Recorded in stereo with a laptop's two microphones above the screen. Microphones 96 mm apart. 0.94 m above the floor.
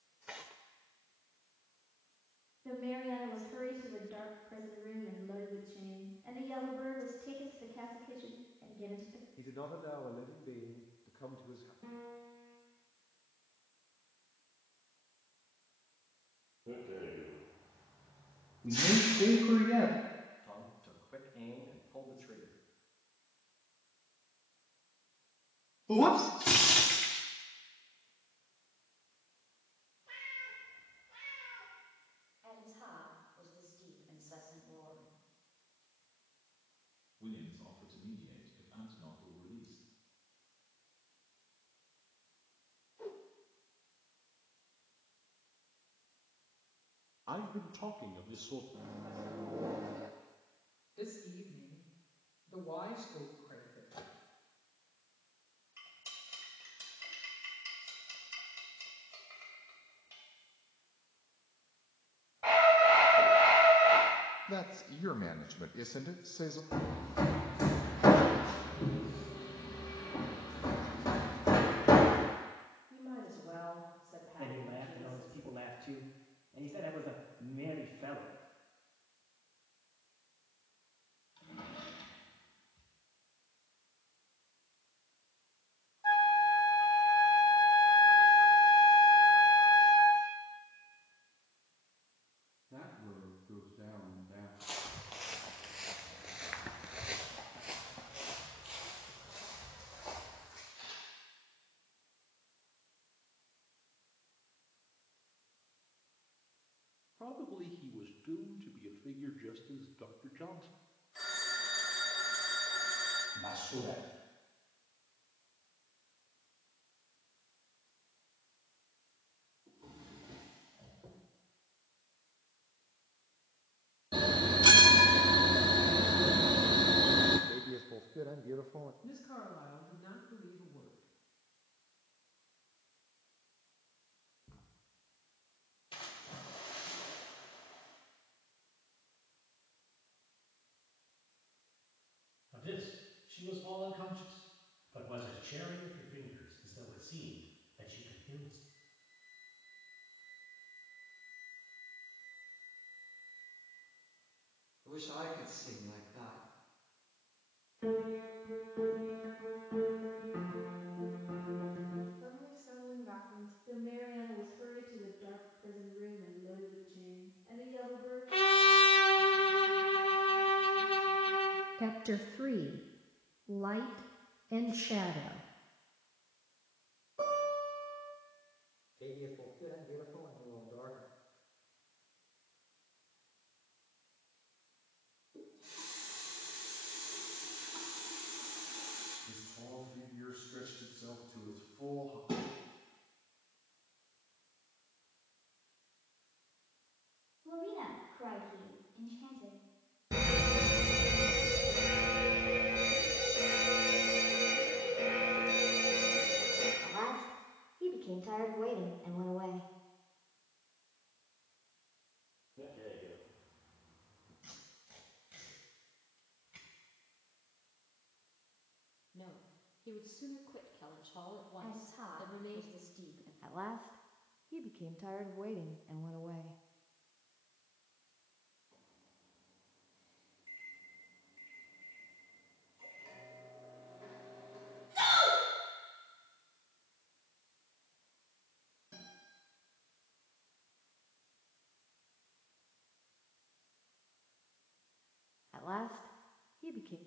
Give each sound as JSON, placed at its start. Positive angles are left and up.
{"t": 0.3, "sound": "tearing paper", "side_deg": -10, "distance_m": 0.6}
{"t": 2.6, "sound": "a woman speaking", "side_deg": -20, "distance_m": 1.6}
{"t": 9.4, "sound": "a man speaking", "side_deg": 50, "distance_m": 1.3}
{"t": 11.8, "sound": "a piano", "side_deg": -45, "distance_m": 4.5}
{"t": 16.7, "sound": "a rattle", "side_deg": -75, "distance_m": 3.5}
{"t": 18.6, "sound": "a man speaking", "side_deg": -20, "distance_m": 1.2}
{"t": 20.4, "sound": "a man speaking", "side_deg": 5, "distance_m": 1.5}
{"t": 25.9, "sound": "breaking glass", "side_deg": 10, "distance_m": 1.2}
{"t": 30.1, "sound": "a cat meowing", "side_deg": -85, "distance_m": 5.5}
{"t": 32.4, "sound": "a woman speaking", "side_deg": -40, "distance_m": 5.5}
{"t": 37.2, "sound": "a man speaking", "side_deg": -60, "distance_m": 3.0}
{"t": 43.0, "sound": "a whoosh", "side_deg": 20, "distance_m": 1.0}
{"t": 47.3, "sound": "a man speaking", "side_deg": -45, "distance_m": 0.8}
{"t": 48.7, "sound": "a microwave", "side_deg": -35, "distance_m": 0.9}
{"t": 51.0, "sound": "a woman speaking", "side_deg": 80, "distance_m": 2.0}
{"t": 53.9, "sound": "a microwave", "side_deg": 50, "distance_m": 0.8}
{"t": 55.8, "sound": "cutlery clinking", "side_deg": -30, "distance_m": 3.0}
{"t": 62.4, "sound": "a scream", "side_deg": -45, "distance_m": 5.5}
{"t": 64.5, "sound": "a man speaking", "side_deg": 45, "distance_m": 0.7}
{"t": 66.7, "sound": "hammering", "side_deg": 40, "distance_m": 1.2}
{"t": 72.9, "sound": "a woman speaking", "side_deg": -30, "distance_m": 3.0}
{"t": 74.4, "sound": "a man speaking", "side_deg": -60, "distance_m": 2.0}
{"t": 81.4, "sound": "a drawer", "side_deg": 60, "distance_m": 2.5}
{"t": 86.0, "sound": "a flute", "side_deg": 50, "distance_m": 0.6}
{"t": 92.7, "sound": "a man speaking", "side_deg": -50, "distance_m": 1.3}
{"t": 94.6, "sound": "footsteps", "side_deg": 0, "distance_m": 1.7}
{"t": 100.7, "sound": "a camera shutter", "side_deg": -65, "distance_m": 4.5}
{"t": 107.2, "sound": "a man speaking", "side_deg": -5, "distance_m": 1.6}
{"t": 111.2, "sound": "a phone ringing", "side_deg": 0, "distance_m": 1.6}
{"t": 113.3, "sound": "a man speaking", "side_deg": -65, "distance_m": 2.0}
{"t": 119.7, "sound": "a drawer", "side_deg": -55, "distance_m": 1.3}
{"t": 124.1, "sound": "a bell", "side_deg": -50, "distance_m": 0.5}
{"t": 127.5, "sound": "a man speaking", "side_deg": -40, "distance_m": 0.5}
{"t": 129.0, "sound": "a woman speaking", "side_deg": 50, "distance_m": 1.3}
{"t": 134.5, "sound": "writing", "side_deg": 25, "distance_m": 0.9}
{"t": 135.9, "sound": "a splash", "side_deg": 65, "distance_m": 2.5}
{"t": 142.5, "sound": "a man speaking", "side_deg": -70, "distance_m": 4.5}
{"t": 148.7, "sound": "a flute", "side_deg": -40, "distance_m": 1.6}
{"t": 154.8, "sound": "a woman speaking", "side_deg": -75, "distance_m": 3.5}
{"t": 157.8, "sound": "a piano", "side_deg": -30, "distance_m": 3.5}
{"t": 162.2, "sound": "a woman speaking", "side_deg": -40, "distance_m": 4.5}
{"t": 163.7, "sound": "a woman speaking", "side_deg": -80, "distance_m": 3.0}
{"t": 168.3, "sound": "a trumpet", "side_deg": 80, "distance_m": 0.6}
{"t": 171.8, "sound": "a woman speaking", "side_deg": -30, "distance_m": 0.6}
{"t": 177.2, "sound": "a guitar", "side_deg": -75, "distance_m": 3.0}
{"t": 179.0, "sound": "a man speaking", "side_deg": 65, "distance_m": 2.5}
{"t": 185.3, "sound": "a running tap", "side_deg": -55, "distance_m": 5.0}
{"t": 189.3, "sound": "a man speaking", "side_deg": -65, "distance_m": 4.0}
{"t": 192.3, "sound": "a thud", "side_deg": -60, "distance_m": 4.5}
{"t": 197.4, "sound": "a woman speaking", "side_deg": -80, "distance_m": 3.0}
{"t": 200.1, "sound": "a fire alarm", "side_deg": -40, "distance_m": 1.7}
{"t": 206.8, "sound": "a woman speaking", "side_deg": -15, "distance_m": 2.5}
{"t": 212.6, "sound": "a rattle", "side_deg": -65, "distance_m": 4.0}
{"t": 214.4, "sound": "tape being pulled", "side_deg": -15, "distance_m": 2.5}
{"t": 219.1, "sound": "a woman speaking", "side_deg": 50, "distance_m": 1.5}
{"t": 221.6, "sound": "a woman speaking", "side_deg": -30, "distance_m": 1.1}
{"t": 223.4, "sound": "a woman speaking", "side_deg": -15, "distance_m": 0.6}
{"t": 228.7, "sound": "a microwave", "side_deg": -45, "distance_m": 5.0}
{"t": 234.9, "sound": "a shout", "side_deg": -50, "distance_m": 5.0}
{"t": 238.9, "sound": "a guitar", "side_deg": -30, "distance_m": 3.0}
{"t": 245.5, "sound": "a woman speaking", "side_deg": 15, "distance_m": 0.7}